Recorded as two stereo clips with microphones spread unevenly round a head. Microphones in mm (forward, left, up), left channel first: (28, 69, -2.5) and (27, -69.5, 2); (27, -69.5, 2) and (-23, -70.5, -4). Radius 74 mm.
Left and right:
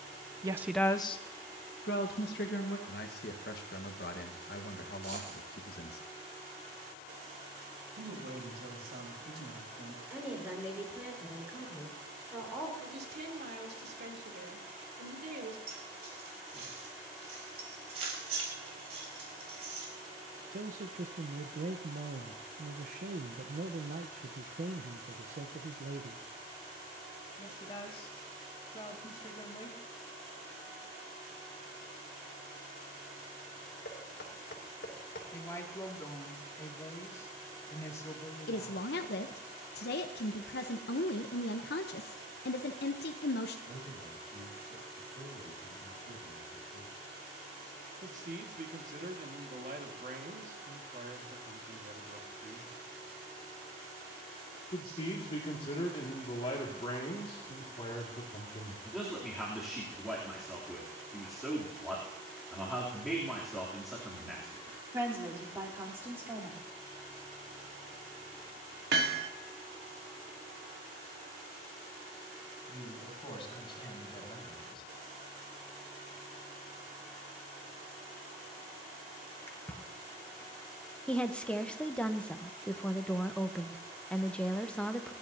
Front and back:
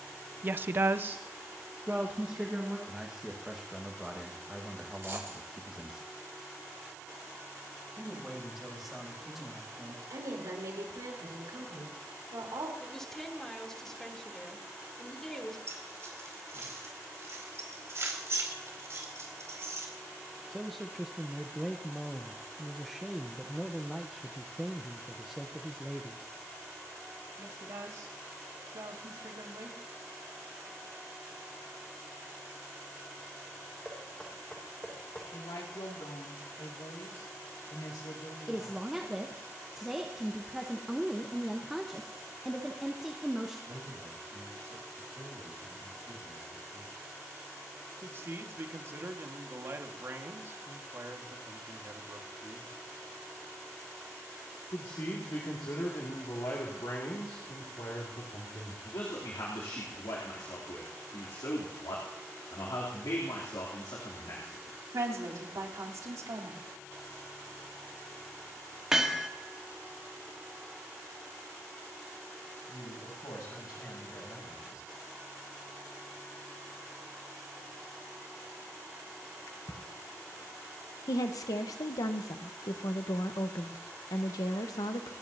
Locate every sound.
0.4 s a woman speaking: 150° right, 0.6 m; by 2.8 s 100° left, 1.7 m
2.9 s a man speaking: 100° left, 1.3 m
5.0 s a dropped coin: 145° right, 8 m
8.0 s a man speaking: 95° right, 7 m
10.1 s a woman speaking: 170° right, 4 m
12.8 s a woman speaking: 80° right, 3 m
15.7 s keys jangling: 145° right, 4 m
20.5 s a man speaking: 95° right, 0.8 m
27.4 s a woman speaking: 150° left, 2.0 m
33.9 s knocking: 80° left, 2.5 m
35.3 s a woman speaking: 20° left, 2.5 m
38.5 s a woman speaking: 95° left, 0.8 m
43.7 s a man speaking: 140° right, 8 m
48.0 s a man speaking: 135° right, 1.8 m
54.7 s a man speaking: 40° left, 2 m
58.9 s a man speaking: straight ahead, 3 m
64.9 s a woman speaking: 165° right, 3.5 m
68.9 s hammering: 95° right, 1.2 m
72.7 s a man speaking: 30° left, 7 m
79.5 s a splash: 20° left, 1.9 m
81.1 s a woman speaking: 10° left, 1.0 m